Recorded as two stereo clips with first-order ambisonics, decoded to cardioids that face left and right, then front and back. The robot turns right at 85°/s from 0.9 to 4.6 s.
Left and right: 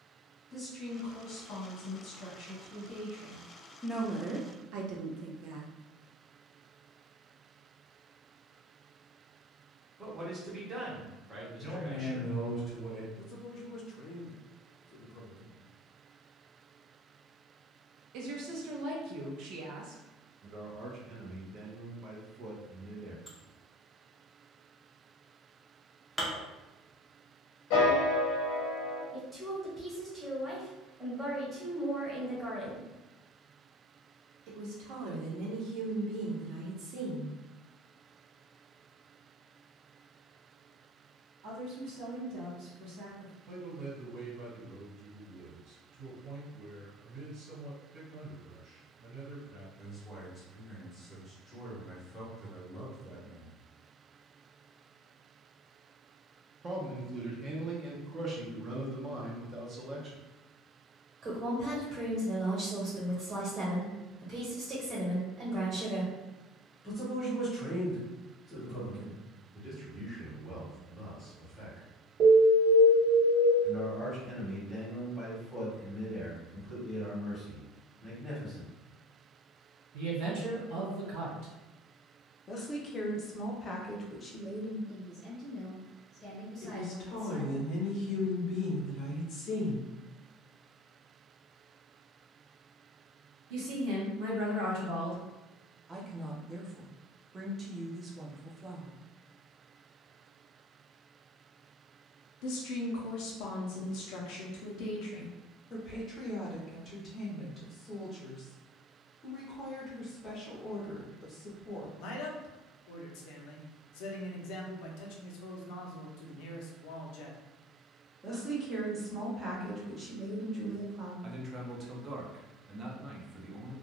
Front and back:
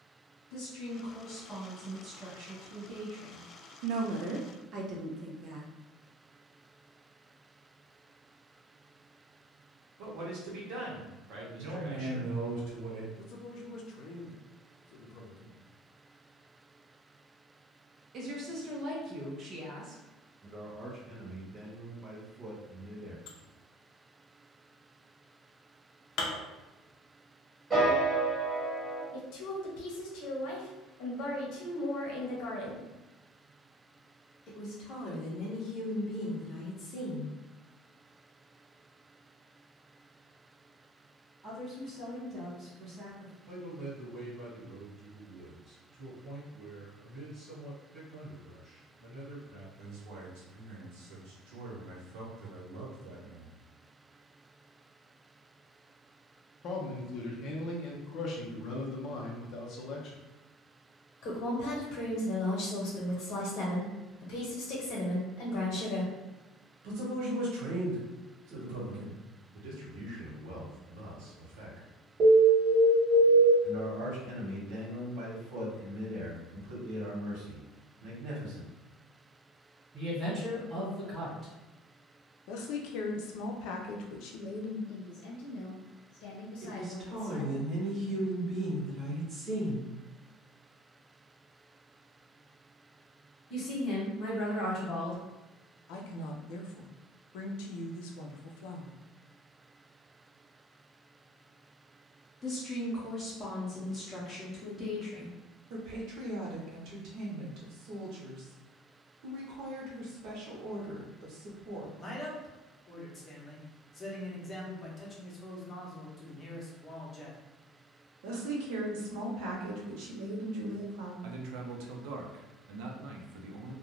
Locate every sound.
0.5 s a woman speaking: 10° left, 1.3 m; by 3.4 s 135° right, 1.3 m
3.8 s a woman speaking: 170° left, 0.6 m; by 5.7 s 125° right, 0.6 m
10.0 s a man speaking: 165° right, 0.9 m
11.6 s a man speaking: 175° right, 1.0 m
13.2 s a man speaking: 40° left, 0.5 m
18.1 s a woman speaking: 120° right, 0.7 m
20.4 s a man speaking: 125° right, 0.6 m
23.3 s dishes clattering: 10° left, 0.5 m
27.7 s a piano: 100° left, 0.8 m
29.1 s a woman speaking: 10° right, 0.8 m
34.5 s a woman speaking: 60° right, 0.9 m
41.4 s a woman speaking: 115° right, 1.4 m
43.4 s a man speaking: 100° right, 1.5 m
49.8 s a man speaking: straight behind, 1.0 m
56.6 s a man speaking: 30° right, 0.5 m
61.2 s a woman speaking: 35° right, 1.1 m
66.8 s a man speaking: 175° left, 1.2 m
69.5 s a man speaking: 170° right, 0.9 m
72.2 s an alarm: 130° right, 0.9 m
73.6 s a man speaking: 175° right, 1.1 m
79.9 s a man speaking: 115° right, 1.4 m
82.5 s a woman speaking: 25° left, 0.5 m
84.9 s a woman speaking: 10° left, 0.7 m
86.6 s a woman speaking: 120° left, 0.8 m
93.5 s a woman speaking: 60° right, 1.2 m
95.9 s a woman speaking: 15° right, 0.5 m
102.4 s a woman speaking: 70° left, 0.6 m
105.7 s a woman speaking: 150° left, 0.9 m
112.0 s a man speaking: 70° left, 0.6 m
118.2 s a woman speaking: 170° right, 0.9 m
121.2 s a man speaking: 160° right, 0.6 m